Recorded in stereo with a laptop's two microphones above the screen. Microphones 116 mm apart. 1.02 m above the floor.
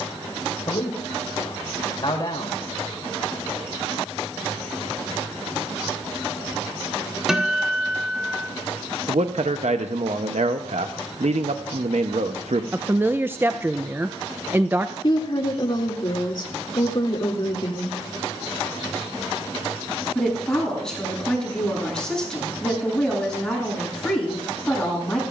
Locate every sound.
0.7 s a man speaking: 35° left (ahead or behind), 4.5 m
7.3 s a guitar: 5° right (ahead or behind), 3 m
9.1 s a man speaking: 80° right, 0.9 m
12.7 s a woman speaking: 20° right (ahead or behind), 0.5 m
15.0 s a woman speaking: 40° left (ahead or behind), 2.5 m
20.1 s a woman speaking: 5° left (ahead or behind), 9 m